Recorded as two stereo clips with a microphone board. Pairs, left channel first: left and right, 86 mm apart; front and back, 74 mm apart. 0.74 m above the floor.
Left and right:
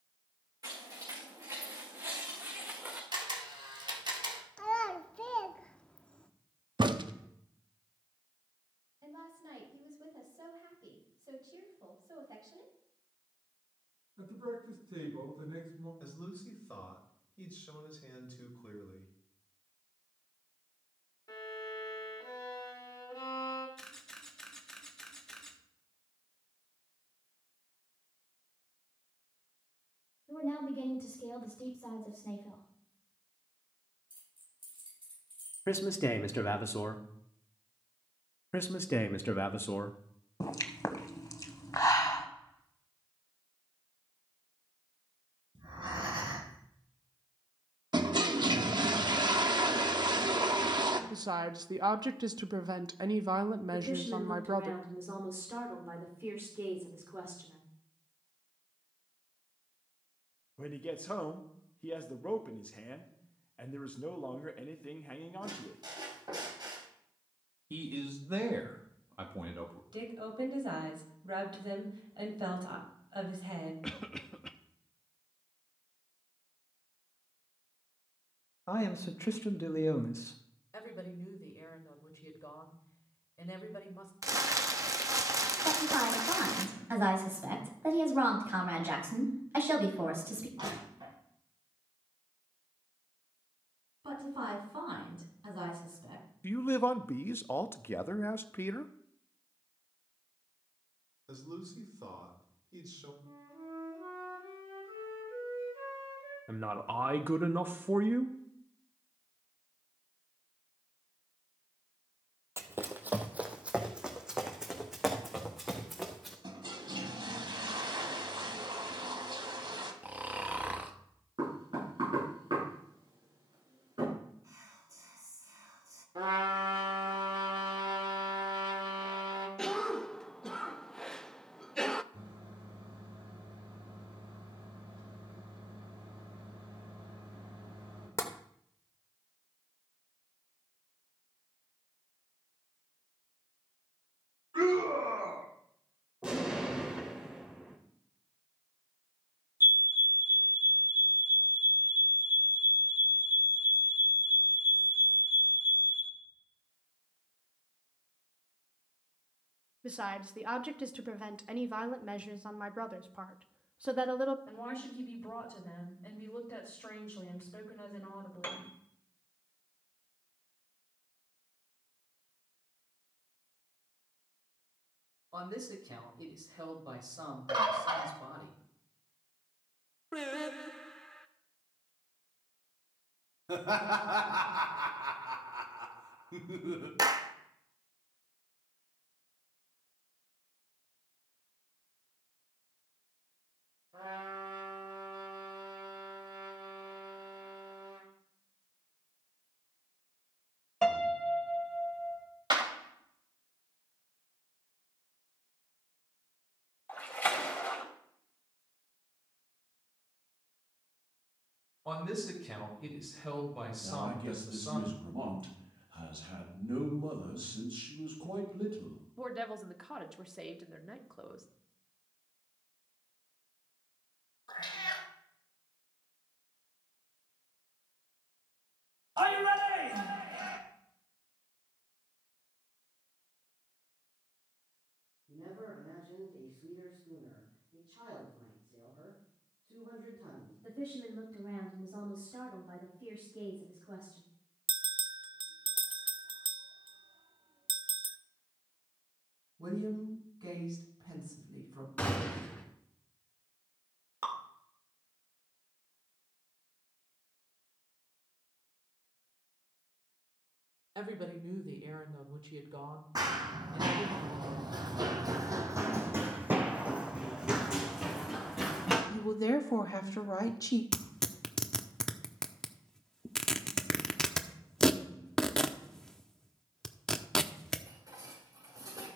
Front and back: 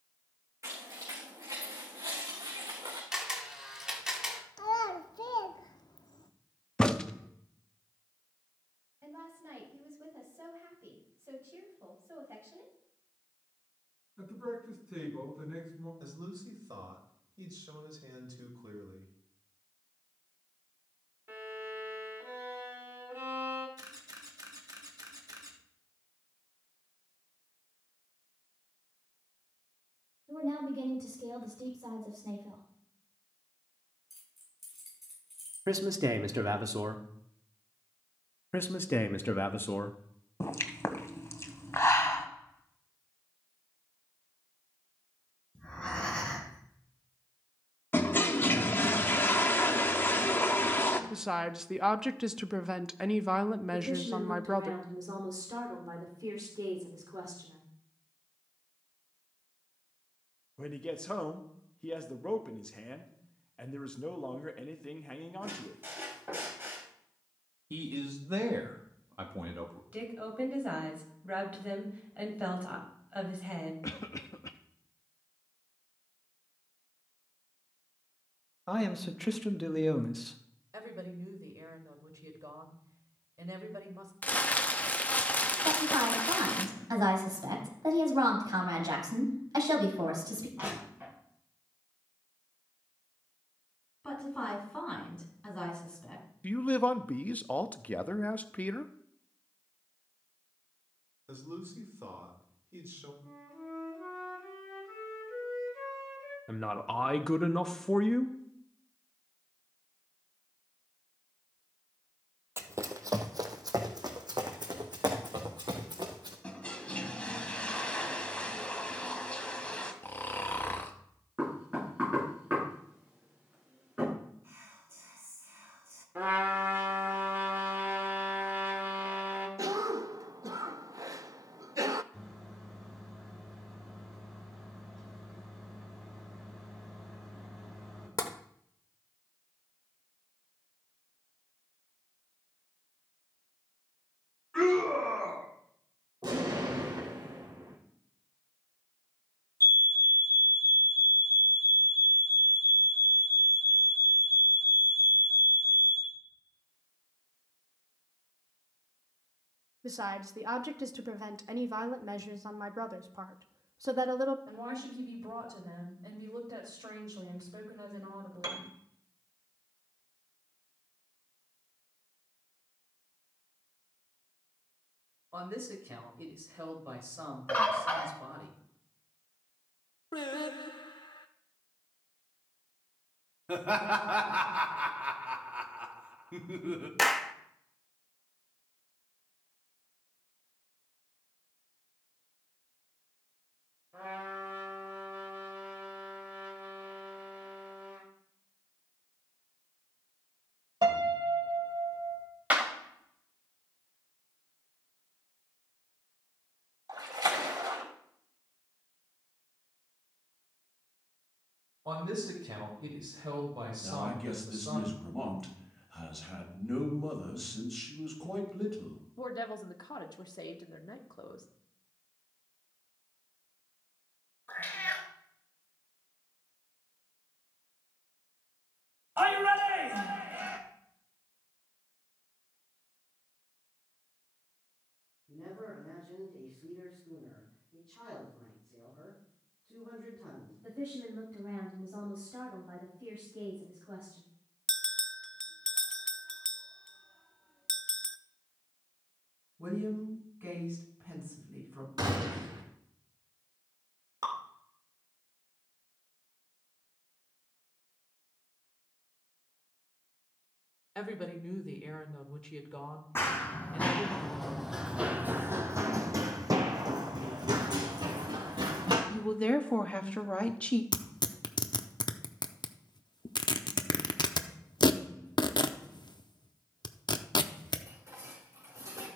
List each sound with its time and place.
0.6 s footsteps: 130° right, 5.5 m; by 3.0 s 160° right, 4.5 m
3.1 s a camera shutter: 100° right, 2 m
4.6 s a child speaking: 15° left, 0.9 m
6.8 s a crack: 75° right, 0.7 m
9.0 s a woman speaking: 125° right, 5.5 m
14.2 s a man speaking: 105° right, 6 m
16.0 s a man speaking: 160° left, 2.5 m
21.3 s a violin: 125° left, 2.5 m
23.8 s a camera shutter: 170° left, 1.7 m
30.3 s a woman speaking: 145° left, 3 m
34.1 s keys jangling: 90° right, 5.5 m
35.7 s a man speaking: 145° left, 1.1 m
38.5 s a man speaking: 40° left, 0.8 m
40.4 s a pop: 50° left, 1.1 m
45.5 s breathing: 75° right, 5.5 m
47.9 s a toilet flushing: 60° right, 0.8 m
51.1 s a woman speaking: 95° right, 0.6 m
53.7 s a woman speaking: 150° right, 2.5 m
60.6 s a man speaking: 50° left, 1.1 m
65.4 s a squeak: 120° right, 3 m
67.7 s a man speaking: 140° right, 1.2 m
69.9 s a woman speaking: 110° right, 4 m
73.8 s a cough: 10° left, 0.7 m
78.7 s a man speaking: 85° left, 1.0 m
80.7 s a woman speaking: 145° left, 3 m
84.2 s crumpling: 60° right, 0.8 m
85.7 s a woman speaking: 150° right, 4 m
90.6 s crushing: 110° right, 7.5 m
94.0 s a woman speaking: 75° right, 5.5 m
96.4 s a man speaking: 50° left, 0.5 m
101.3 s a man speaking: 125° right, 2.5 m
103.2 s a flute: 90° right, 5 m
106.5 s a man speaking: 70° right, 0.7 m
112.6 s running footsteps: 140° right, 1.1 m; by 116.3 s straight behind, 3.5 m
116.4 s a toilet flushing: 75° right, 1.4 m
120.0 s snoring: 35° right, 1.1 m
121.4 s knocking: 105° right, 7 m
124.4 s whispering: 130° right, 1.8 m
126.2 s a trumpet: 120° right, 1.6 m
129.6 s a cough: 170° left, 0.6 m
132.1 s a microwave: 90° right, 5 m
138.2 s tapping: 35° left, 1.2 m
144.5 s a scream: 80° right, 6.5 m
146.2 s an explosion: 165° right, 3.5 m
149.6 s a fire alarm: 145° right, 3.5 m
159.8 s a woman speaking: 165° right, 0.9 m
164.5 s a woman speaking: 155° left, 3.5 m
168.4 s a piano: 155° left, 1.7 m
175.3 s a man speaking: 125° right, 3.5 m
177.5 s a bird: 70° right, 2 m
180.1 s singing: 5° left, 0.8 m
183.5 s laughter: 115° right, 1.8 m
187.0 s a clap: 85° right, 0.6 m
193.9 s a trumpet: 115° right, 3.5 m
200.8 s a piano: 170° left, 3.5 m
202.5 s a clap: 110° right, 4 m
206.9 s a splash: 160° left, 3.5 m
211.8 s a man speaking: straight behind, 3 m
213.8 s a man speaking: 90° right, 3.5 m
219.2 s a woman speaking: 5° right, 1.1 m
224.5 s a cat meowing: 65° left, 1.9 m
229.2 s a shout: 120° right, 3.5 m
235.3 s a man speaking: 85° right, 6 m
240.6 s a woman speaking: 120° right, 4 m
244.7 s a bell: 80° right, 0.5 m
249.6 s a woman speaking: 120° right, 8 m
252.0 s a gunshot: 160° left, 3 m
254.2 s dripping: 150° right, 2.5 m
260.9 s a woman speaking: 80° right, 2 m
263.1 s running footsteps: 55° right, 1.9 m; by 269.0 s straight behind, 3.5 m
269.1 s a woman speaking: 65° left, 1.0 m
270.9 s tearing paper: 5° left, 0.7 m
277.9 s dishes clattering: 130° right, 6 m